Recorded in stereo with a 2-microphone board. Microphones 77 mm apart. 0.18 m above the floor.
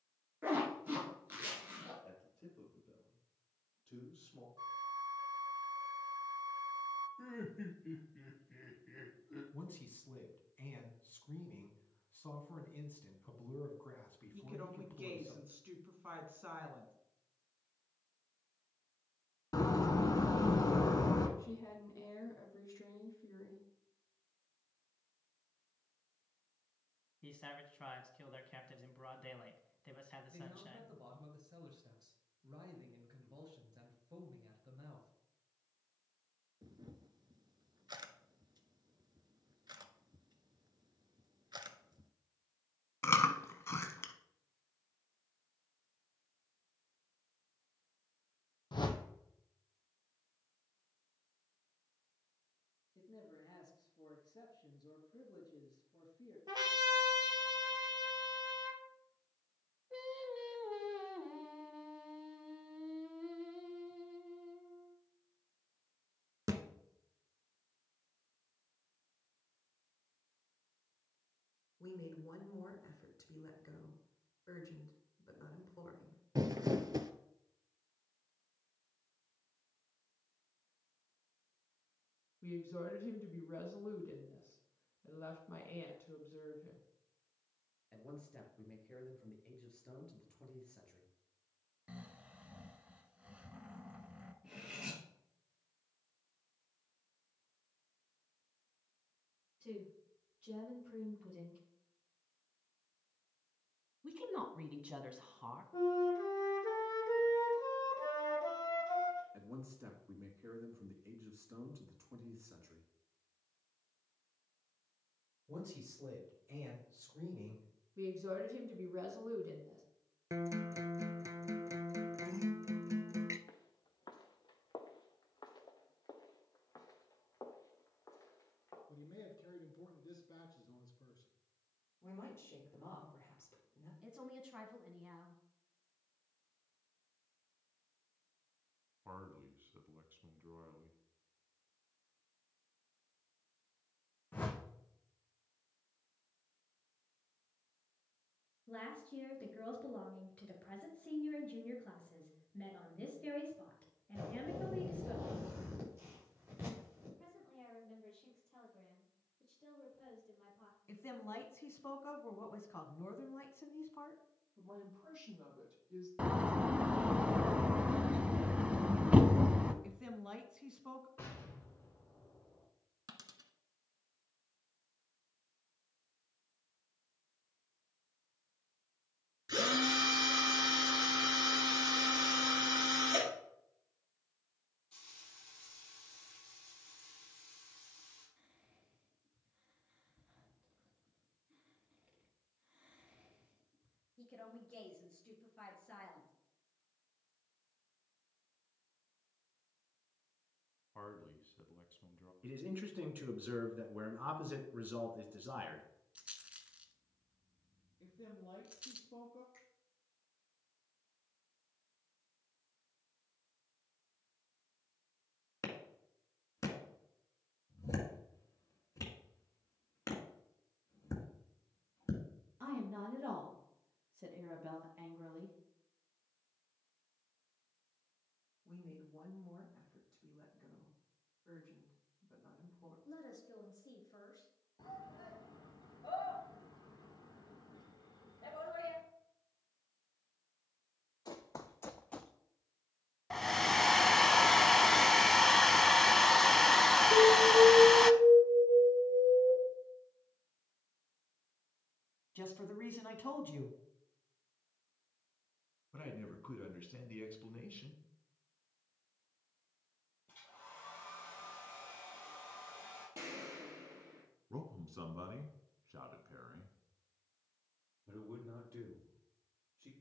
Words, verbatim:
At the tip of the belly, two small Once he slipped, and, screaming, saw for an instant a blur of grass He before could he only could pull gaze himself in stupefied silence. She had an air of restraining fury. These savage tribes kill their captives in broad daylight. They must have the They knelt at sunshine. the bottom of the cellar steps, writhing in convulsions and foaming at the mouth. It never asks for exceptions or privileges for fear. We made one more effort to be let go, urgent but not imploring. We exhorted him to be resolute in this, and left my aunt to observe him. At one step we may carry them from the age of stone to the twentieth century. two. German prune pudding. We cannot read each other's heart. At one step we may carry them from the age of stone to the twentieth century. Once he slipped, and, screaming, We exhorted him to be resolute in this. But he may have carried important dispatches on his person. We might shake them off, perhaps, but no. It's only a trifle anyhow. Hardly, said Lexman dryly. Last year, the girls belonging to the present senior and junior classes met on this very spot and amicably disposed. Presently I remembered Shink's telegram, which still reposed in my pocket. If them lights he spoke of were what was called northern lights in these parts? But my impression of it is... If them lights he spoke... He could only gaze in stupefied silence. Hardly, said Lexman dryly. It is interesting to observe that where an opposite result is desired... If them lights he spoke of... I am none at all, said Arabella angrily. We made one more effort to be let go, urgent but not imploring. Let us go and see first. Oh! Just for the reason I told you. But I never could understand the explanation. Rope him, somebody, shouted Perry. But it would not do.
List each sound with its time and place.
0.4 s a zipper: 30° right (ahead or behind), 2.5 m
2.0 s a man speaking: 10° left (ahead or behind), 5 m
4.6 s a flute: 60° right (ahead or behind), 0.5 m
7.2 s laughter: 5° left (ahead or behind), 3.5 m
9.5 s a man speaking: 25° left (ahead or behind), 1.8 m
14.3 s a woman speaking: 25° right (ahead or behind), 1.8 m
19.5 s a door slam: 50° left (ahead or behind), 1.3 m
21.4 s a woman speaking: 50° left (ahead or behind), 2.5 m
27.2 s a man speaking: 15° left (ahead or behind), 1.2 m
30.3 s a man speaking: 60° right (ahead or behind), 2.5 m
36.6 s a camera shutter: 70° right (ahead or behind), 0.8 m
43.0 s chewing: 35° left (ahead or behind), 0.8 m
48.7 s a whoosh: 80° left, 1.2 m
53.0 s a man speaking: 60° left (ahead or behind), 3 m
56.5 s a trumpet: 65° right (ahead or behind), 2.0 m
59.9 s singing: 10° right (ahead or behind), 1.4 m
66.5 s a thud: 45° right (ahead or behind), 0.9 m
71.8 s a woman speaking: 50° left (ahead or behind), 2.5 m
76.3 s crumpling: 55° right (ahead or behind), 0.7 m
82.4 s a woman speaking: 30° left (ahead or behind), 1.4 m
87.9 s a man speaking: 10° left (ahead or behind), 3 m
91.9 s snoring: 20° right (ahead or behind), 0.9 m
94.4 s cutlery clinking: 10° right (ahead or behind), 2.5 m
99.6 s a woman speaking: 15° right (ahead or behind), 4.5 m
104.0 s a woman speaking: 15° right (ahead or behind), 1.4 m
105.7 s a flute: 60° left (ahead or behind), 3 m
109.3 s a man speaking: 35° right (ahead or behind), 2 m
115.5 s a man speaking: 30° right (ahead or behind), 5.5 m
118.0 s a woman speaking: 40° right (ahead or behind), 2 m
120.3 s a guitar: 45° right (ahead or behind), 0.6 m
123.5 s footsteps: 65° left (ahead or behind), 1.4 m; by 128.8 s 35° left (ahead or behind), 3 m
128.9 s a man speaking: 60° left (ahead or behind), 3 m
132.0 s a woman speaking: 30° left (ahead or behind), 4.5 m
134.0 s a woman speaking: 15° right (ahead or behind), 1.3 m
139.1 s a man speaking: 30° right (ahead or behind), 1.2 m
144.3 s a whoosh: 25° left (ahead or behind), 1.9 m
148.7 s a woman speaking: 15° left (ahead or behind), 3.5 m
154.2 s a zipper: 30° right (ahead or behind), 5.5 m
157.2 s a woman speaking: 5° left (ahead or behind), 4.5 m
160.9 s a woman speaking: 35° left (ahead or behind), 1.3 m
164.6 s a woman speaking: 15° right (ahead or behind), 5.5 m
166.2 s a door slam: 15° right (ahead or behind), 0.7 m
169.8 s a woman speaking: 10° right (ahead or behind), 1.4 m
171.2 s an explosion: 30° left (ahead or behind), 2.5 m
173.1 s a dropped coin: 55° right (ahead or behind), 1.0 m
179.5 s a drill: 60° right (ahead or behind), 2 m
184.9 s frying: 10° left (ahead or behind), 6 m
188.4 s whispering: 20° right (ahead or behind), 1.7 m
194.2 s a woman speaking: 15° left (ahead or behind), 3.5 m
200.9 s a man speaking: 25° left (ahead or behind), 1.0 m
202.4 s a man speaking: 25° right (ahead or behind), 1.7 m
206.2 s a rattle: 15° right (ahead or behind), 0.8 m
208.0 s a woman speaking: 70° left (ahead or behind), 3 m
209.5 s a finger snap: 25° right (ahead or behind), 5.5 m
215.6 s a clap: 45° left (ahead or behind), 1.7 m
222.6 s a woman speaking: 30° right (ahead or behind), 3.5 m
228.7 s a woman speaking: 5° left (ahead or behind), 6 m
233.1 s a woman speaking: 55° left (ahead or behind), 2.5 m
234.8 s a shout: 70° left (ahead or behind), 3 m
241.2 s running footsteps: 55° left (ahead or behind), 1.0 m; by 242.3 s 5° left (ahead or behind), 0.8 m
243.3 s a hair dryer: 5° left (ahead or behind), 0.5 m
247.1 s an alarm: 50° left (ahead or behind), 3 m
252.3 s a man speaking: 25° left (ahead or behind), 1.4 m
255.9 s a man speaking: 20° left (ahead or behind), 1.6 m
260.3 s a hair dryer: 20° left (ahead or behind), 4 m
263.2 s an explosion: 35° right (ahead or behind), 3.5 m
264.5 s a man speaking: 45° right (ahead or behind), 1.4 m
268.1 s a man speaking: 35° right (ahead or behind), 4 m